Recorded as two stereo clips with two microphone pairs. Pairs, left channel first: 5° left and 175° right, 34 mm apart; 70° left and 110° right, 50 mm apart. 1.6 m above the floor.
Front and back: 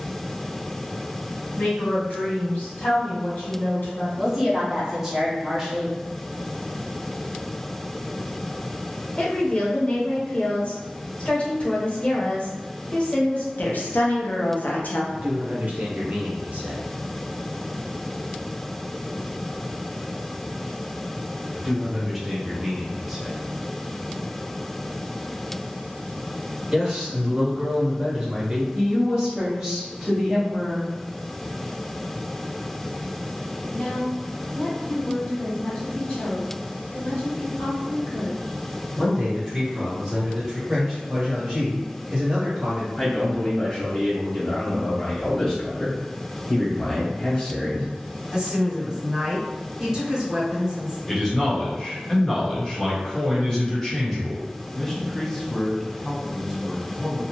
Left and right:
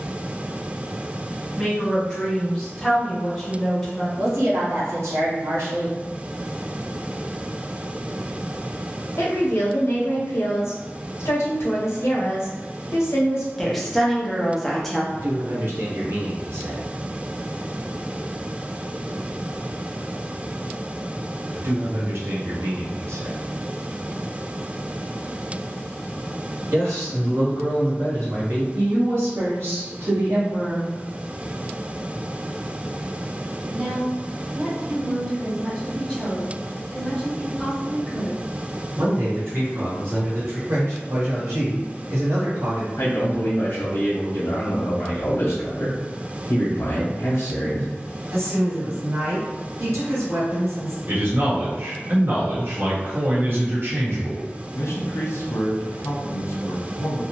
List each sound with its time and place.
1.6 s a woman speaking: 10° right, 1.6 m
4.2 s a woman speaking: 95° right, 1.1 m
9.2 s a woman speaking: 55° left, 0.9 m
13.6 s a woman speaking: 15° right, 0.7 m
15.1 s a man speaking: 140° right, 1.0 m
21.5 s a man speaking: 90° right, 0.8 m
26.7 s a man speaking: 100° right, 1.3 m
28.8 s a woman speaking: 100° right, 1.0 m
33.6 s a woman speaking: 25° right, 1.6 m
39.0 s a man speaking: 75° right, 1.5 m
40.7 s a man speaking: 105° right, 1.3 m
43.0 s a man speaking: 70° left, 0.9 m
48.3 s a woman speaking: 105° right, 1.5 m
51.1 s a man speaking: 70° right, 1.2 m
54.7 s a man speaking: 85° left, 0.7 m